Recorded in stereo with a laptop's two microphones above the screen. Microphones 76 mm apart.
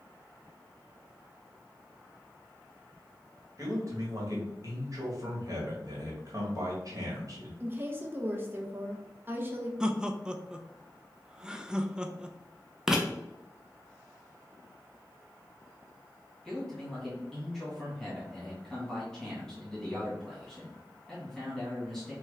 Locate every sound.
3.6 s a man speaking: 45° right (ahead or behind), 1.6 m
7.6 s a woman speaking: 30° right (ahead or behind), 0.7 m
9.8 s laughter: 10° right (ahead or behind), 0.5 m
12.9 s writing: 5° right (ahead or behind), 0.7 m
16.4 s a man speaking: 5° left (ahead or behind), 1.8 m